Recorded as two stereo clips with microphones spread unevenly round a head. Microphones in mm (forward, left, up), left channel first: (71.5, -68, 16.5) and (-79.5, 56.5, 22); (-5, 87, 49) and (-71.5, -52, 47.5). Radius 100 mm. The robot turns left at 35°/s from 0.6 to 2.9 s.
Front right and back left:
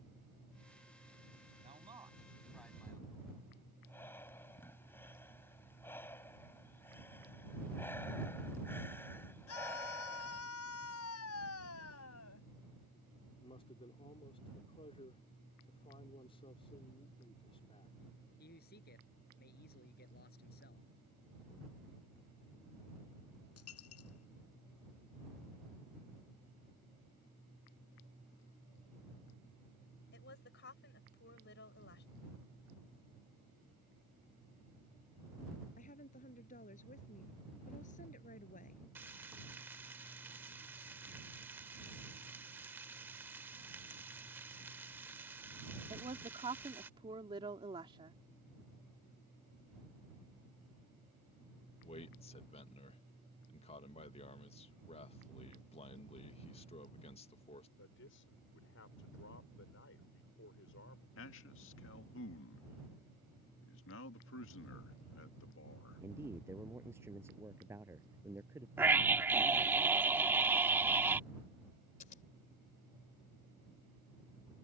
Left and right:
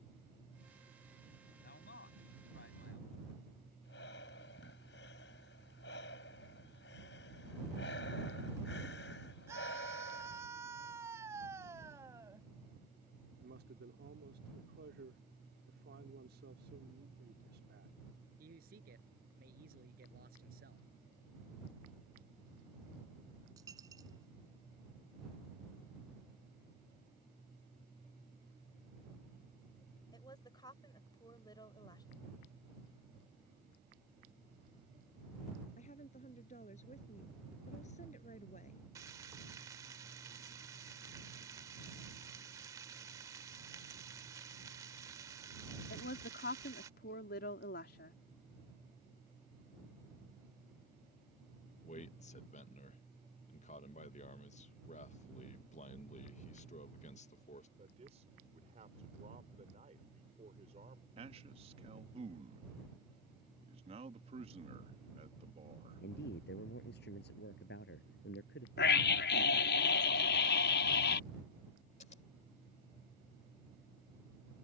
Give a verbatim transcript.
Now not, cried Lamb. It must have been almost a pleasure to find oneself so neatly dispatched. He who seeketh may easily get lost himself. It was the coffin of poor little Elisha. I haven't the hundred dollars with me, but I'll send it right away. It was the coffin of poor little Elisha. Wait, said Ventnor, and caught him by the arm as wrathfully, blindly he strove against the force. Odysseus would have to drop the knife before his arm. Cassius Calhoun is now the prisoner at the bar. Indeed, there were more instruments at work about her than there could have been.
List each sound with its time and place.
1.6 s a man speaking: 80° left; by 3.3 s 35° left
3.8 s breathing: 40° left
9.5 s a scream: 40° right
13.4 s a man speaking: 100° right
18.4 s a man speaking: 80° right
23.6 s a dropped coin: 45° right
30.1 s a woman speaking: 5° right
35.8 s a woman speaking: 10° left
39.0 s frying: 160° right
45.9 s a woman speaking: 75° left
51.8 s a man speaking: 20° left
57.8 s a man speaking: 60° right
61.2 s a man speaking: 60° right
66.0 s a man speaking: 60° left
68.8 s a scream: 60° left
72.0 s scissors: 10° left